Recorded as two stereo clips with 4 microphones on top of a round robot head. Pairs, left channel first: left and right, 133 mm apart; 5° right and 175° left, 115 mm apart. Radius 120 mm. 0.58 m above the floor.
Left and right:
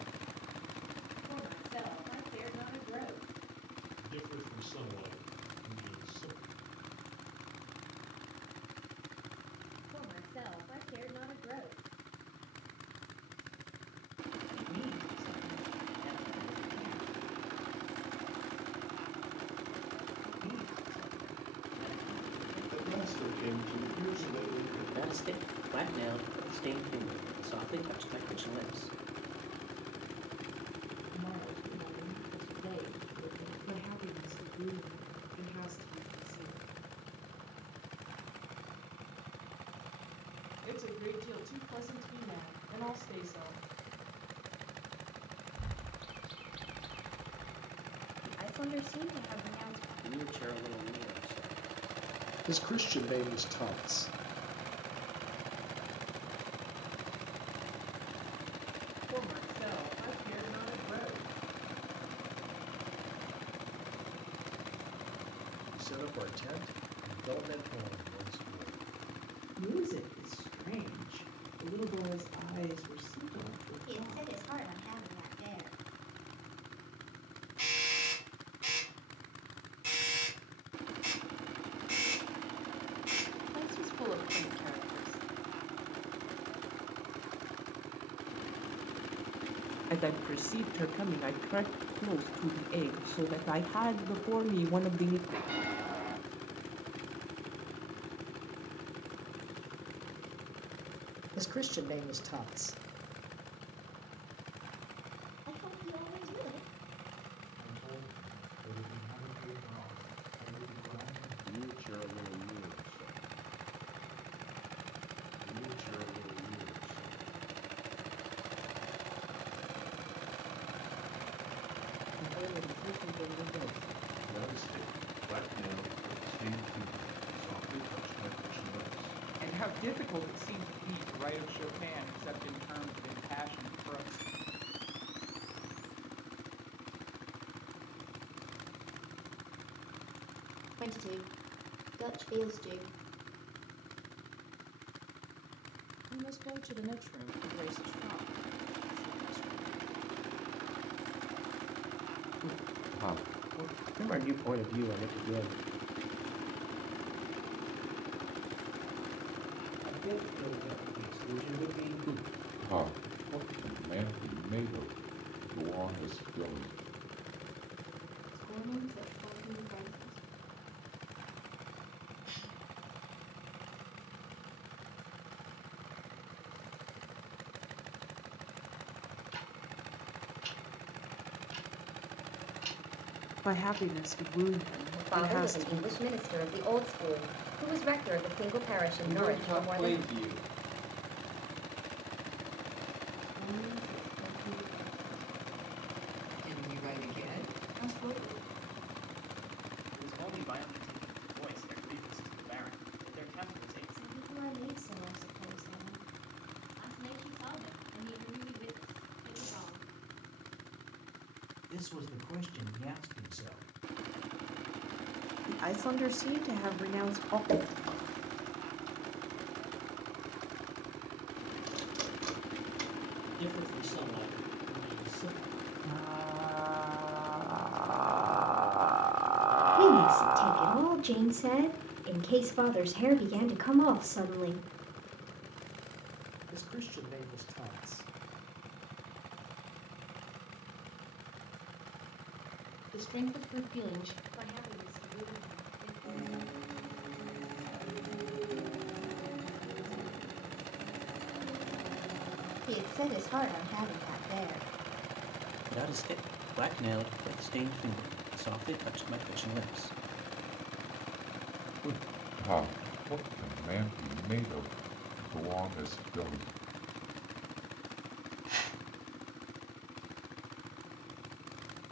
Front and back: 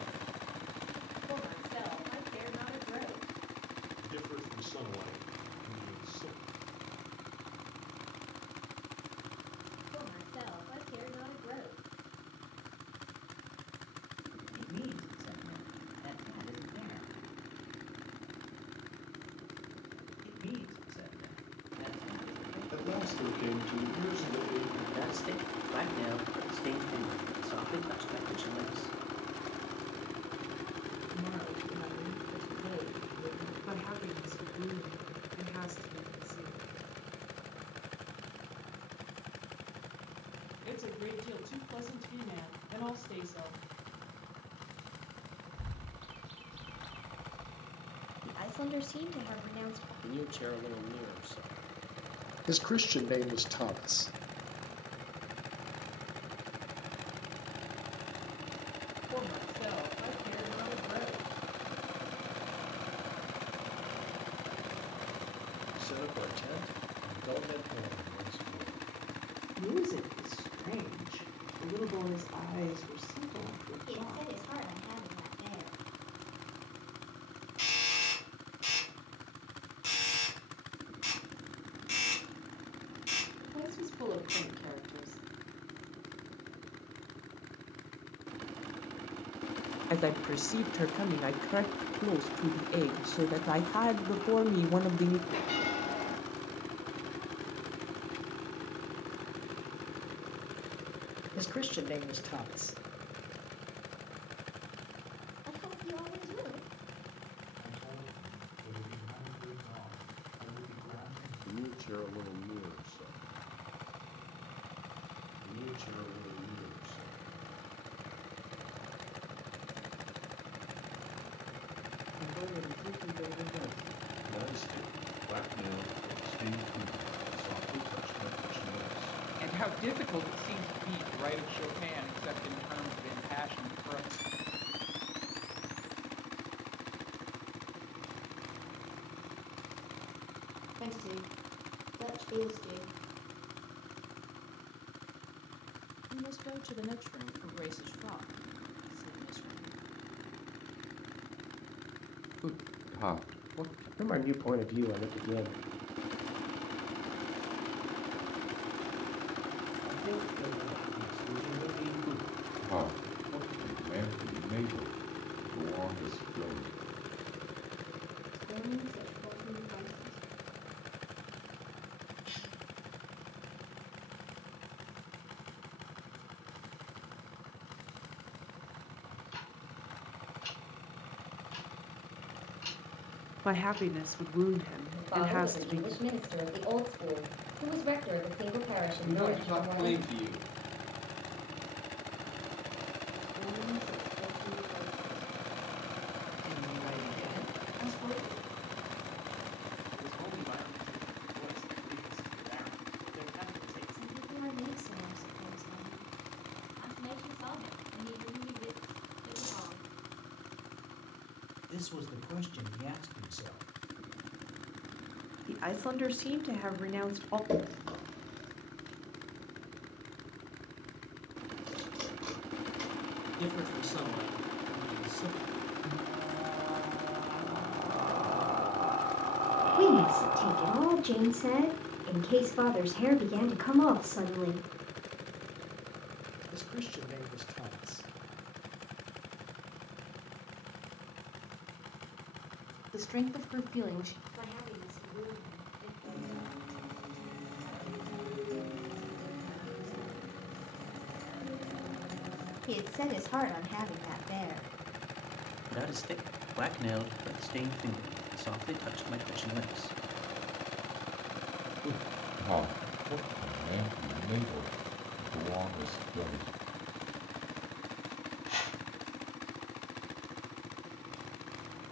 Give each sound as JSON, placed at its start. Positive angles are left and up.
{"t": 1.3, "sound": "a woman speaking", "azimuth_deg": 25, "distance_m": 2.0}
{"t": 4.0, "sound": "a man speaking", "azimuth_deg": 40, "distance_m": 2.0}
{"t": 9.9, "sound": "a woman speaking", "azimuth_deg": -25, "distance_m": 1.4}
{"t": 14.6, "sound": "a man speaking", "azimuth_deg": -70, "distance_m": 1.4}
{"t": 20.2, "sound": "a man speaking", "azimuth_deg": 5, "distance_m": 3.0}
{"t": 22.7, "sound": "a man speaking", "azimuth_deg": 20, "distance_m": 2.5}
{"t": 24.9, "sound": "a man speaking", "azimuth_deg": -90, "distance_m": 1.8}
{"t": 31.1, "sound": "a woman speaking", "azimuth_deg": 65, "distance_m": 2.5}
{"t": 33.7, "sound": "a woman speaking", "azimuth_deg": 65, "distance_m": 2.5}
{"t": 40.6, "sound": "a woman speaking", "azimuth_deg": -25, "distance_m": 2.0}
{"t": 45.6, "sound": "a bird", "azimuth_deg": -175, "distance_m": 0.6}
{"t": 48.2, "sound": "a woman speaking", "azimuth_deg": 15, "distance_m": 1.1}
{"t": 50.0, "sound": "a man speaking", "azimuth_deg": 10, "distance_m": 1.0}
{"t": 52.5, "sound": "a man speaking", "azimuth_deg": 40, "distance_m": 0.8}
{"t": 59.1, "sound": "a woman speaking", "azimuth_deg": -25, "distance_m": 1.7}
{"t": 65.7, "sound": "a man speaking", "azimuth_deg": -30, "distance_m": 1.0}
{"t": 69.6, "sound": "a woman speaking", "azimuth_deg": 45, "distance_m": 1.6}
{"t": 73.9, "sound": "a woman speaking", "azimuth_deg": -50, "distance_m": 3.0}
{"t": 77.6, "sound": "a doorbell", "azimuth_deg": -15, "distance_m": 4.5}
{"t": 83.4, "sound": "a woman speaking", "azimuth_deg": -145, "distance_m": 1.6}
{"t": 89.9, "sound": "a woman speaking", "azimuth_deg": 30, "distance_m": 0.6}
{"t": 95.3, "sound": "a bell", "azimuth_deg": -15, "distance_m": 0.7}
{"t": 101.4, "sound": "a man speaking", "azimuth_deg": -70, "distance_m": 0.8}
{"t": 105.5, "sound": "a woman speaking", "azimuth_deg": -90, "distance_m": 1.3}
{"t": 107.6, "sound": "a man speaking", "azimuth_deg": -45, "distance_m": 4.5}
{"t": 111.5, "sound": "a man speaking", "azimuth_deg": 20, "distance_m": 0.6}
{"t": 115.4, "sound": "a man speaking", "azimuth_deg": -10, "distance_m": 2.0}
{"t": 122.2, "sound": "a man speaking", "azimuth_deg": -85, "distance_m": 1.2}
{"t": 124.3, "sound": "a man speaking", "azimuth_deg": -15, "distance_m": 2.5}
{"t": 129.4, "sound": "a woman speaking", "azimuth_deg": 55, "distance_m": 0.9}
{"t": 134.1, "sound": "a camera shutter", "azimuth_deg": 5, "distance_m": 1.1}
{"t": 140.8, "sound": "a woman speaking", "azimuth_deg": -130, "distance_m": 1.5}
{"t": 146.1, "sound": "a woman speaking", "azimuth_deg": -45, "distance_m": 0.8}
{"t": 152.4, "sound": "a man speaking", "azimuth_deg": 55, "distance_m": 0.7}
{"t": 154.0, "sound": "a man speaking", "azimuth_deg": 5, "distance_m": 0.7}
{"t": 159.8, "sound": "a man speaking", "azimuth_deg": -5, "distance_m": 5.0}
{"t": 162.1, "sound": "a man speaking", "azimuth_deg": -90, "distance_m": 0.9}
{"t": 168.3, "sound": "a woman speaking", "azimuth_deg": -5, "distance_m": 5.5}
{"t": 172.2, "sound": "a cough", "azimuth_deg": -25, "distance_m": 1.6}
{"t": 179.0, "sound": "ticking", "azimuth_deg": -70, "distance_m": 2.5}
{"t": 183.4, "sound": "a woman speaking", "azimuth_deg": 115, "distance_m": 0.6}
{"t": 185.0, "sound": "a woman speaking", "azimuth_deg": -155, "distance_m": 1.0}
{"t": 189.0, "sound": "a man speaking", "azimuth_deg": -35, "distance_m": 3.5}
{"t": 193.2, "sound": "a woman speaking", "azimuth_deg": 60, "distance_m": 1.8}
{"t": 196.4, "sound": "a woman speaking", "azimuth_deg": -70, "distance_m": 3.0}
{"t": 200.0, "sound": "a man speaking", "azimuth_deg": -75, "distance_m": 2.5}
{"t": 203.9, "sound": "a woman speaking", "azimuth_deg": -5, "distance_m": 3.5}
{"t": 206.8, "sound": "a woman speaking", "azimuth_deg": -5, "distance_m": 5.5}
{"t": 209.3, "sound": "a dropped coin", "azimuth_deg": 35, "distance_m": 1.2}
{"t": 211.7, "sound": "a man speaking", "azimuth_deg": 5, "distance_m": 2.0}
{"t": 215.5, "sound": "a woman speaking", "azimuth_deg": -130, "distance_m": 0.8}
{"t": 217.5, "sound": "dripping", "azimuth_deg": -105, "distance_m": 1.4}
{"t": 223.3, "sound": "a man speaking", "azimuth_deg": 65, "distance_m": 2.5}
{"t": 225.8, "sound": "frying", "azimuth_deg": -165, "distance_m": 0.7}
{"t": 229.8, "sound": "a woman speaking", "azimuth_deg": -80, "distance_m": 1.3}
{"t": 236.5, "sound": "a man speaking", "azimuth_deg": -115, "distance_m": 1.1}
{"t": 242.9, "sound": "a woman speaking", "azimuth_deg": 55, "distance_m": 1.2}
{"t": 244.4, "sound": "a woman speaking", "azimuth_deg": -35, "distance_m": 2.5}
{"t": 246.0, "sound": "a guitar", "azimuth_deg": -10, "distance_m": 5.5}
{"t": 252.7, "sound": "a woman speaking", "azimuth_deg": -55, "distance_m": 1.2}
{"t": 255.7, "sound": "a man speaking", "azimuth_deg": -95, "distance_m": 0.8}
{"t": 261.8, "sound": "a man speaking", "azimuth_deg": 165, "distance_m": 0.8}
{"t": 268.5, "sound": "a whoosh", "azimuth_deg": -55, "distance_m": 0.8}